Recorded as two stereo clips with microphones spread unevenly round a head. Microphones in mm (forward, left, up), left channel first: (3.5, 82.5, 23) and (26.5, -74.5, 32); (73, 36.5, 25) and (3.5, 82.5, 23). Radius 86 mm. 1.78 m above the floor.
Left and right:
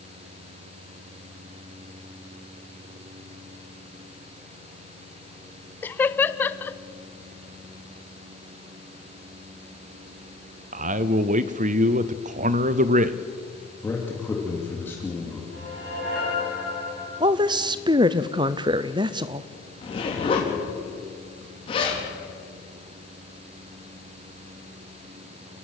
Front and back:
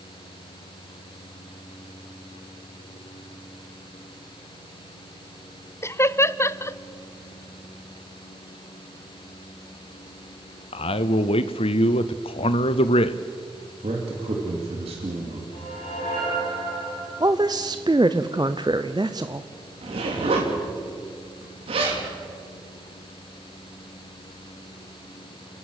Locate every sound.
5.8 s laughter: 20° left, 0.7 m
10.7 s a man speaking: 35° right, 0.8 m
13.8 s a man speaking: straight behind, 2.5 m
15.5 s a whoosh: 65° right, 7.5 m
17.2 s a woman speaking: 145° right, 0.6 m
19.8 s a zipper: 160° left, 3.5 m